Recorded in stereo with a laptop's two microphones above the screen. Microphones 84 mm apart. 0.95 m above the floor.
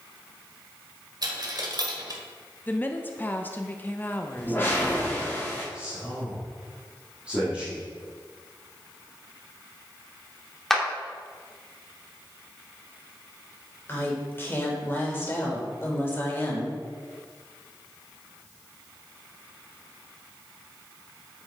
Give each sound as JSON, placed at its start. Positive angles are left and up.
{"t": 1.2, "sound": "a dropped coin", "side_deg": -55, "distance_m": 1.6}
{"t": 2.7, "sound": "a woman speaking", "side_deg": 20, "distance_m": 0.6}
{"t": 4.4, "sound": "a whoosh", "side_deg": 30, "distance_m": 2.5}
{"t": 5.7, "sound": "a man speaking", "side_deg": -15, "distance_m": 2.5}
{"t": 10.7, "sound": "a clap", "side_deg": 5, "distance_m": 2.0}
{"t": 13.9, "sound": "a woman speaking", "side_deg": 25, "distance_m": 3.0}